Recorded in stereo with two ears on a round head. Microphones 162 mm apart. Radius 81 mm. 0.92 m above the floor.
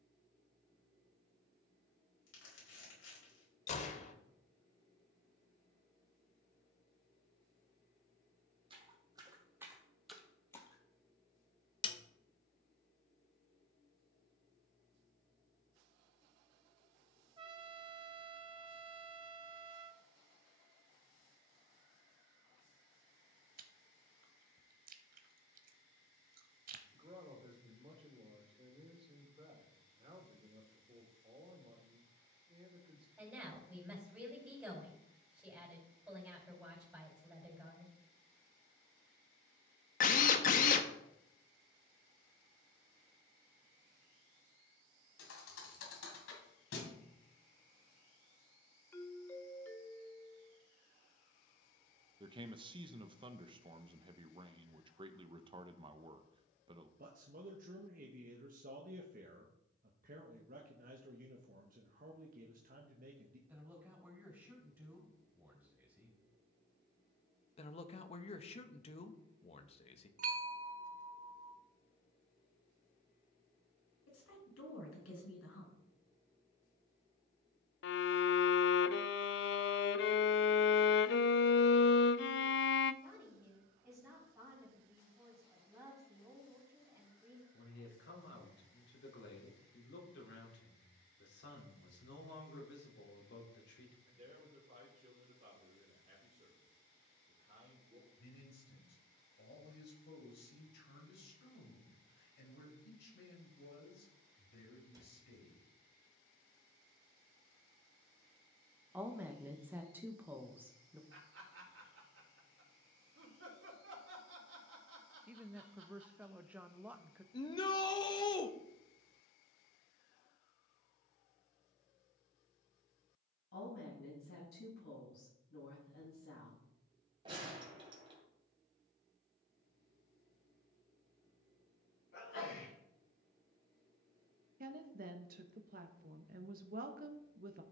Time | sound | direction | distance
2.3 | crumpling | 75° left (ahead or behind) | 5 m
3.7 | a gunshot | 40° left (ahead or behind) | 1.1 m
8.7 | footsteps | 30° right (ahead or behind) | 2.5 m
11.8 | a snare drum | 30° left (ahead or behind) | 0.8 m
17.4 | a trumpet | 25° right (ahead or behind) | 0.8 m
23.6 | chewing | 50° right (ahead or behind) | 1.0 m
26.9 | a man speaking | 30° right (ahead or behind) | 2.5 m
33.2 | a woman speaking | 10° right (ahead or behind) | 4.5 m
40.0 | a drill | 45° left (ahead or behind) | 1.0 m
45.2 | a thud | 80° left | 2.5 m
48.9 | a doorbell | 15° left (ahead or behind) | 1.1 m
52.2 | a man speaking | 25° right (ahead or behind) | 0.8 m
57.0 | a man speaking | 45° right (ahead or behind) | 1.2 m
63.5 | a man speaking | 10° right (ahead or behind) | 4.5 m
67.6 | a man speaking | 35° left (ahead or behind) | 0.9 m
70.2 | a bell | 45° right (ahead or behind) | 0.8 m
74.1 | a woman speaking | 85° left | 5.5 m
77.8 | a violin | 65° left (ahead or behind) | 0.5 m
83.0 | a woman speaking | 5° right (ahead or behind) | 4 m
87.5 | a man speaking | 70° left (ahead or behind) | 3.5 m
94.0 | a man speaking | 35° right (ahead or behind) | 2.5 m
98.2 | a man speaking | 60° left (ahead or behind) | 4.5 m
104.9 | a cupboard door | 20° right (ahead or behind) | 2 m
108.9 | a woman speaking | 10° right (ahead or behind) | 0.9 m
111.1 | laughter | 80° right | 4 m
115.3 | a woman speaking | 10° right (ahead or behind) | 0.7 m
117.3 | a shout | 25° left (ahead or behind) | 0.9 m
123.5 | a woman speaking | 65° left (ahead or behind) | 6.5 m
127.2 | a gunshot | 30° right (ahead or behind) | 3 m
132.1 | a sneeze | 65° left (ahead or behind) | 6 m
134.6 | a woman speaking | 50° right (ahead or behind) | 0.9 m